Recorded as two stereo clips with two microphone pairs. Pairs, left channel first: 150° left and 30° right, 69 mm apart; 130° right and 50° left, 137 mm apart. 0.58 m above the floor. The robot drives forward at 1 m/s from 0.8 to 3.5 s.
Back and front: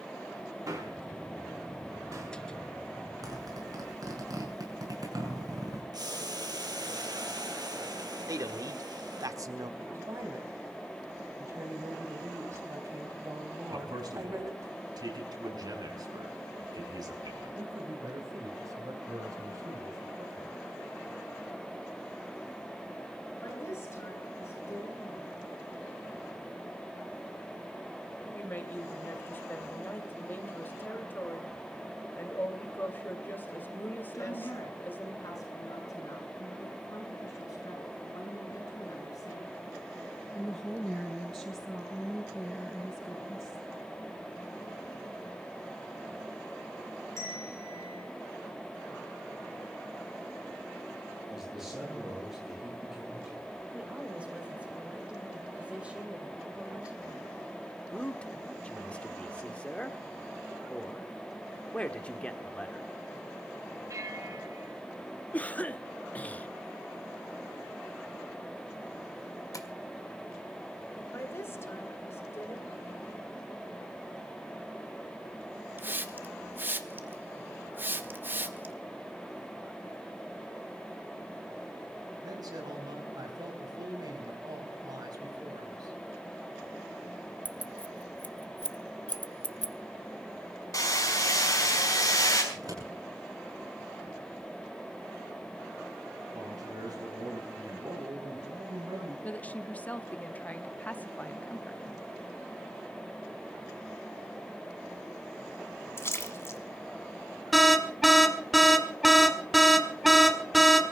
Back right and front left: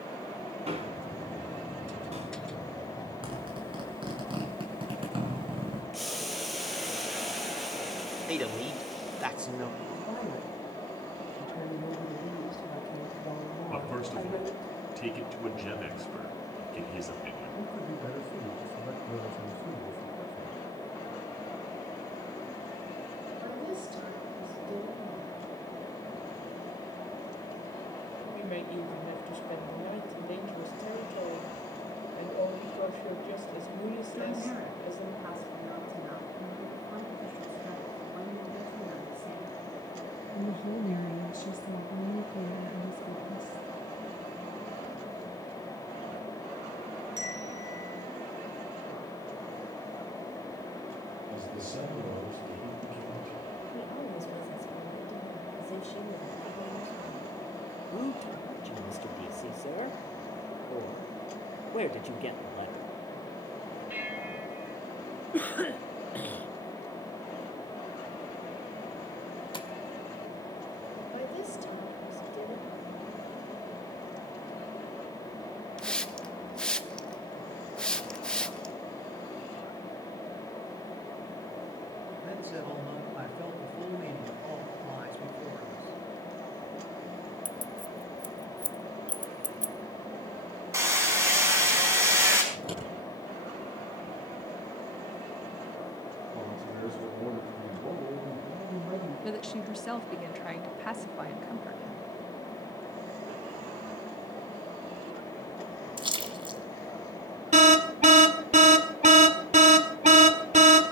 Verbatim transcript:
They don't need. That's no. But first of all, take it to a gem expert. Get his opinion. It could be better for you to select birds and food. By this time, it's still you may even have to spend the night in dangerous territory, and all because you're just as useless as in past not to know. In the whole area, she saw only Taylor and his goodness. As the sun rose, the heat became. He always was inspired to have a position in the government. Who told you, Mister Deasy, sir? Or where did you get the letter? This time was still Then said Alma, I felt the full meaning of all that lies before us. But that she herself began trying to pacify and comfort him.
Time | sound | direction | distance
0.7 | a man speaking | 10° left | 4.5 m
3.2 | a zipper | straight ahead | 7 m
5.9 | boiling | 40° right | 3.5 m
8.3 | a man speaking | 30° right | 1.4 m
9.8 | a woman speaking | 70° right | 4 m
13.7 | a man speaking | 40° right | 5 m
17.6 | a man speaking | 60° right | 3 m
23.4 | a woman speaking | 100° left | 8.5 m
28.3 | a woman speaking | 150° right | 3 m
34.1 | a woman speaking | 120° left | 10 m
40.3 | a woman speaking | 125° right | 6 m
47.2 | a bell | 105° left | 7.5 m
51.3 | a man speaking | 55° left | 9.5 m
53.7 | a woman speaking | 100° right | 2.5 m
57.9 | a man speaking | 140° right | 1.7 m
63.9 | a bell | 20° right | 1.6 m
65.3 | a cough | 165° left | 0.6 m
69.5 | tapping | straight behind | 1.9 m
71.1 | a woman speaking | 160° right | 2.5 m
75.8 | a hiss | 50° right | 1.0 m
82.2 | a man speaking | 25° right | 4.5 m
87.5 | keys jangling | 145° right | 0.8 m
90.7 | hammering | 120° left | 5 m
92.5 | scissors | straight ahead | 8 m
96.3 | a man speaking | 10° right | 6.5 m
99.2 | a woman speaking | 140° left | 0.8 m
106.0 | a splash | 100° left | 1.6 m
107.5 | an alarm | 65° left | 1.7 m